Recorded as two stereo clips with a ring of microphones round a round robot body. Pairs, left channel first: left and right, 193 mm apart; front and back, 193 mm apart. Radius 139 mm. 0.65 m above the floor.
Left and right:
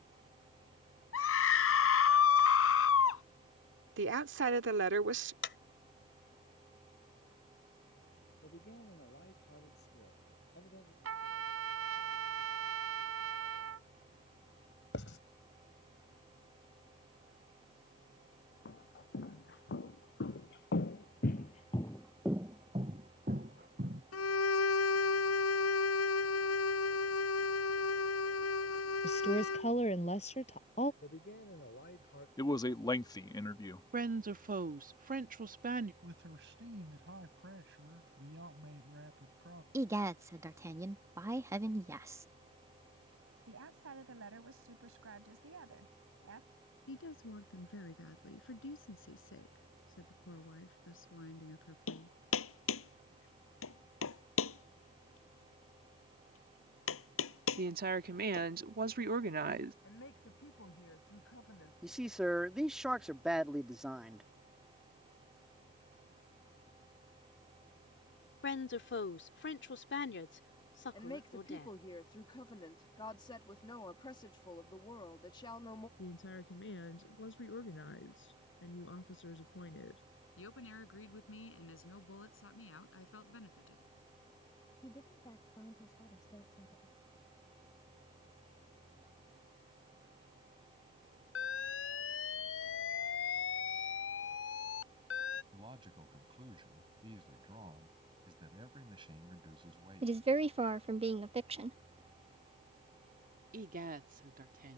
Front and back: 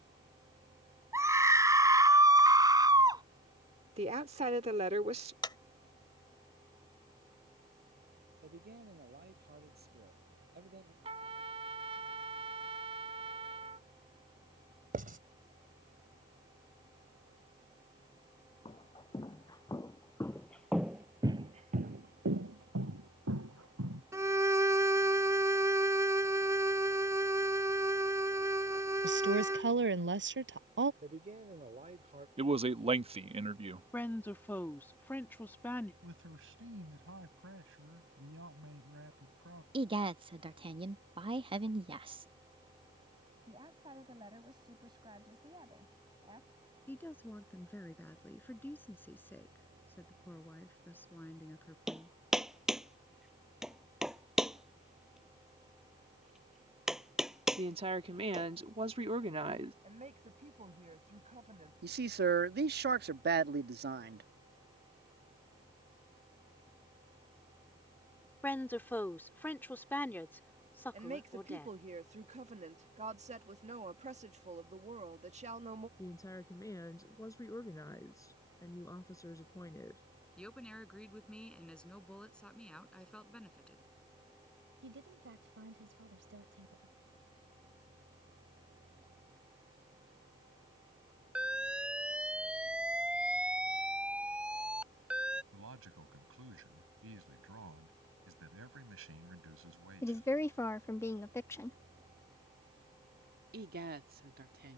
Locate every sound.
1.1 s a scream: 105° left; by 3.2 s 110° left
4.0 s a woman speaking: 115° right
5.4 s a clap: 70° left
8.4 s a man speaking: 145° left
11.0 s a trumpet: 110° right
14.9 s writing: 135° left
18.6 s footsteps: 65° left; by 24.0 s 145° right
24.1 s a violin: 105° left
29.0 s a woman speaking: 160° left
31.0 s a man speaking: 130° left
32.4 s a man speaking: 145° left
33.9 s a woman speaking: 80° right
36.0 s a man speaking: 140° right
39.7 s a woman speaking: 150° right
43.5 s a woman speaking: 105° right
46.9 s a woman speaking: 80° left
51.9 s hammering: 90° left
57.6 s a woman speaking: 120° right
59.8 s a woman speaking: 125° left
61.8 s a man speaking: 175° right
68.4 s a woman speaking: 80° left
70.9 s a woman speaking: 150° left
76.0 s a woman speaking: 75° left
80.4 s a woman speaking: 85° left
84.8 s a woman speaking: 165° left
91.3 s an alarm: 95° left
95.5 s a man speaking: 165° right
100.0 s a woman speaking: 65° right
103.5 s a woman speaking: 140° right